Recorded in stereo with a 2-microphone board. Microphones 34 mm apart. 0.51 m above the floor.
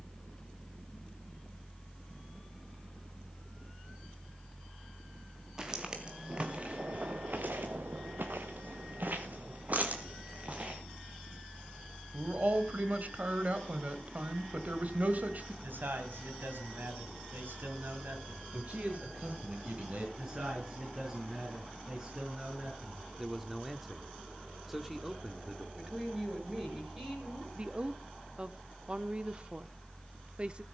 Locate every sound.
5.6 s footsteps: 15° right (ahead or behind), 3.5 m; by 10.8 s 45° right (ahead or behind), 4.5 m
12.1 s a man speaking: 50° right (ahead or behind), 2 m
15.6 s a man speaking: 75° right (ahead or behind), 4.5 m
18.5 s a man speaking: 40° right (ahead or behind), 8 m
20.2 s a man speaking: 25° right (ahead or behind), 7 m
23.2 s a man speaking: 5° right (ahead or behind), 1.2 m
25.8 s a woman speaking: 10° right (ahead or behind), 7 m
27.6 s a woman speaking: 30° right (ahead or behind), 0.8 m